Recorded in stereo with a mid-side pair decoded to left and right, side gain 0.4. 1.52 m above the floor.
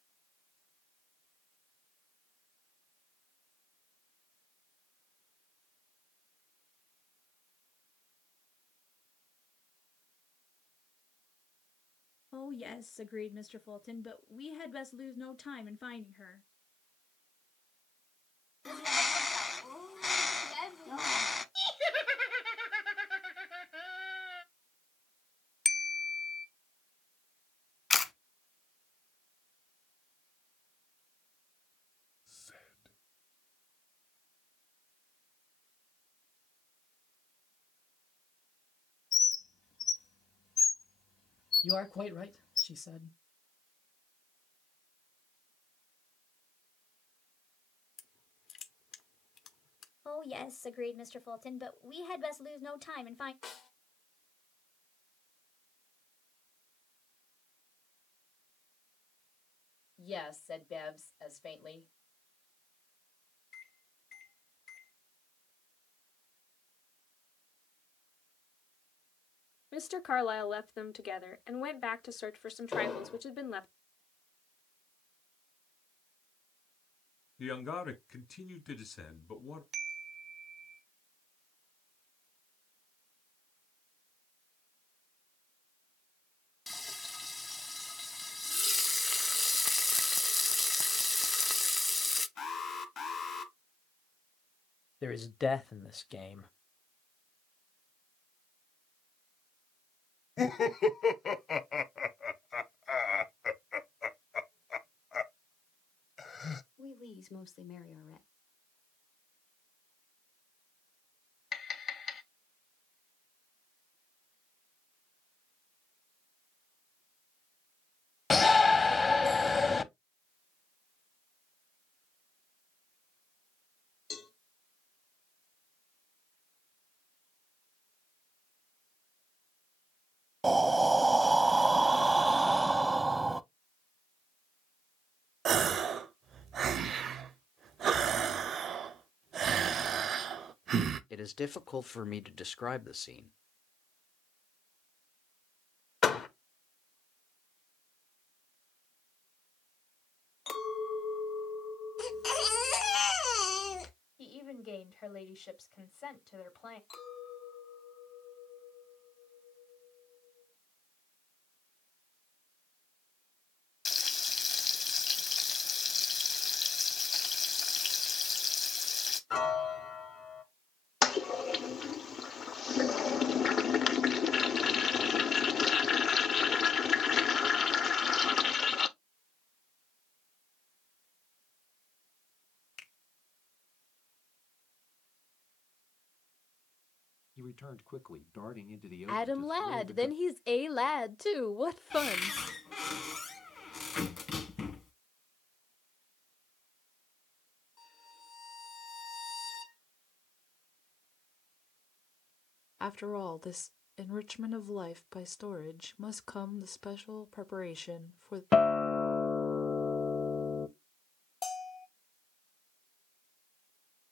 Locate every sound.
12.3 s a woman speaking: 50° left, 1.7 m
18.6 s a bird: 30° left, 0.9 m
21.6 s laughter: 20° left, 0.6 m
25.6 s a bell: 25° left, 0.7 m
27.9 s a camera shutter: 40° left, 1.0 m
32.3 s whispering: 30° left, 0.6 m
39.1 s a bird: 60° left, 1.5 m
41.6 s a man speaking: 60° left, 1.3 m
48.0 s crushing: 65° left, 0.8 m
50.0 s a woman speaking: 50° left, 0.9 m
53.4 s a snare drum: 70° left, 1.2 m
60.0 s a woman speaking: 70° left, 1.6 m
63.5 s a microwave: 70° left, 1.9 m
69.7 s a woman speaking: 70° left, 0.8 m
72.7 s an explosion: 55° left, 0.8 m
77.4 s a man speaking: 60° left, 2 m
79.7 s a chime: 60° right, 0.6 m
86.7 s frying: 20° left, 0.7 m
92.4 s an alarm: 60° left, 2 m
95.0 s a man speaking: 40° left, 0.8 m
100.4 s laughter: 50° left, 1.0 m
106.8 s a woman speaking: 65° left, 1.2 m
111.5 s tapping: 55° left, 1.6 m
118.3 s a shout: 35° left, 0.7 m
124.1 s a cowbell: 55° left, 2 m
130.4 s breathing: 25° right, 0.5 m
135.4 s a gasp: 65° right, 0.5 m
141.1 s a man speaking: 55° left, 0.6 m
146.0 s a door slam: 60° left, 0.9 m
150.5 s a clink: 65° left, 1.5 m
152.0 s a baby crying: 50° left, 1.4 m
154.2 s a woman speaking: 65° left, 1.8 m
156.9 s a clink: 60° left, 1.9 m
163.8 s frying: 50° left, 1.0 m
169.3 s a piano: 55° left, 1.9 m
171.0 s a toilet flushing: 55° left, 0.7 m
182.8 s a finger snap: 60° left, 1.4 m
187.4 s a man speaking: 50° left, 1.3 m
189.1 s a woman speaking: 30° left, 0.5 m
191.9 s a cupboard door: 45° left, 1.2 m
197.8 s a violin: 70° left, 1.3 m
202.8 s a woman speaking: 45° left, 0.6 m
208.5 s a guitar: 45° left, 0.8 m
211.4 s a bell: 45° left, 0.5 m